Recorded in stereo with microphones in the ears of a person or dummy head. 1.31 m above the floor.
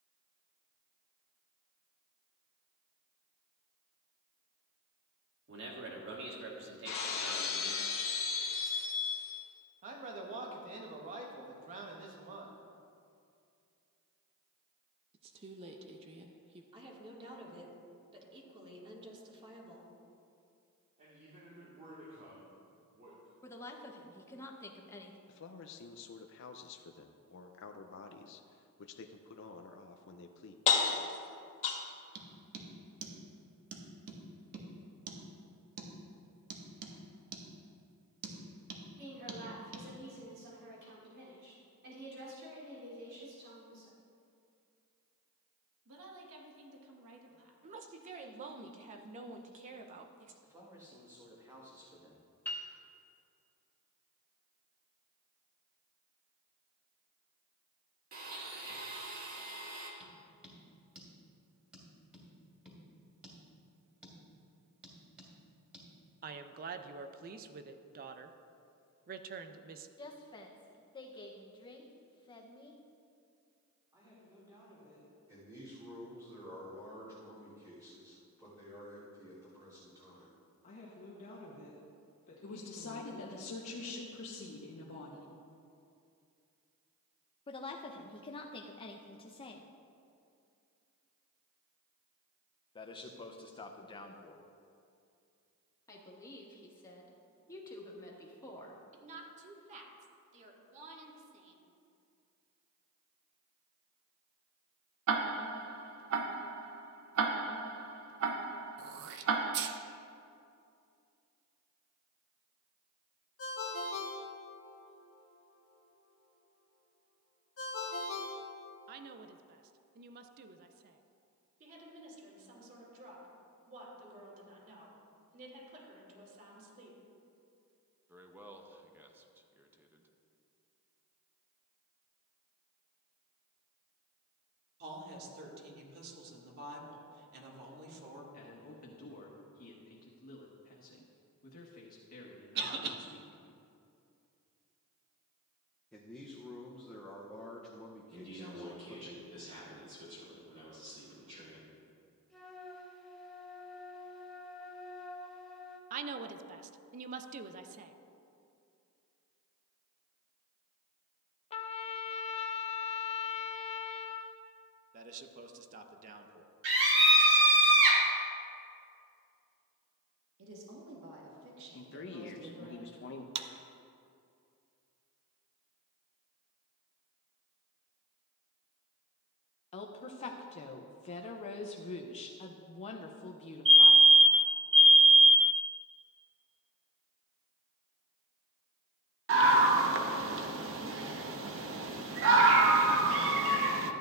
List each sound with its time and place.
5.5 s a man speaking: 65° right (ahead or behind), 1.5 m
6.8 s breaking glass: 65° left (ahead or behind), 1.4 m
9.8 s a man speaking: 40° right (ahead or behind), 1.3 m
15.1 s a woman speaking: 25° right (ahead or behind), 0.5 m
16.7 s a woman speaking: 25° right (ahead or behind), 2 m
21.0 s a man speaking: 45° right (ahead or behind), 1.9 m
23.4 s a woman speaking: 20° left (ahead or behind), 1.1 m
25.3 s a man speaking: 65° left (ahead or behind), 0.6 m
30.7 s hammering: 40° left (ahead or behind), 1.8 m
32.1 s tapping: 45° right (ahead or behind), 1.8 m
39.0 s a woman speaking: 60° right (ahead or behind), 3.5 m
45.9 s a woman speaking: 75° right (ahead or behind), 1.7 m
47.6 s a woman speaking: 40° right (ahead or behind), 0.8 m
50.4 s a man speaking: 15° right (ahead or behind), 1.7 m
52.5 s a piano: 10° left (ahead or behind), 0.9 m
58.1 s a blender: 45° right (ahead or behind), 1.2 m
60.0 s tapping: 5° right (ahead or behind), 2.5 m
66.2 s a woman speaking: 45° right (ahead or behind), 0.5 m
70.0 s a woman speaking: 25° left (ahead or behind), 1.0 m
73.9 s a woman speaking: 15° right (ahead or behind), 2.5 m
75.3 s a man speaking: 20° right (ahead or behind), 3.5 m
80.6 s a woman speaking: 40° left (ahead or behind), 1.3 m
82.4 s a woman speaking: 75° left (ahead or behind), 1.2 m
87.5 s a woman speaking: 25° left (ahead or behind), 0.5 m
92.8 s a man speaking: 25° left (ahead or behind), 0.8 m
95.9 s a woman speaking: 20° left (ahead or behind), 1.7 m
98.9 s a woman speaking: 35° right (ahead or behind), 1.7 m
105.1 s ticking: 80° right, 0.8 m
108.8 s throat clearing: 70° right (ahead or behind), 0.6 m
113.4 s a ringtone: 70° left (ahead or behind), 1.8 m
118.9 s a woman speaking: 45° right (ahead or behind), 0.5 m
121.6 s a woman speaking: 40° right (ahead or behind), 2.5 m
128.1 s a man speaking: 10° right (ahead or behind), 0.7 m
134.8 s a woman speaking: 50° right (ahead or behind), 2 m
138.3 s a man speaking: 45° left (ahead or behind), 1.6 m
142.6 s a cough: 55° right (ahead or behind), 1.6 m
145.9 s a man speaking: 5° left (ahead or behind), 0.8 m
148.1 s a man speaking: 40° right (ahead or behind), 3.5 m
152.3 s a flute: centre (ahead or behind), 0.7 m
155.9 s a woman speaking: 40° right (ahead or behind), 0.5 m
161.5 s a trumpet: 30° left (ahead or behind), 0.6 m
164.9 s a man speaking: 35° right (ahead or behind), 0.7 m
166.6 s a scream: 75° right (ahead or behind), 3.5 m
170.4 s a woman speaking: 65° right (ahead or behind), 1.5 m
171.7 s a man speaking: 55° left (ahead or behind), 0.6 m
173.3 s a clap: 25° right (ahead or behind), 0.6 m
179.7 s a woman speaking: 30° left (ahead or behind), 0.7 m
183.7 s a fire alarm: 20° right (ahead or behind), 0.8 m
189.3 s a scream: 60° right (ahead or behind), 0.9 m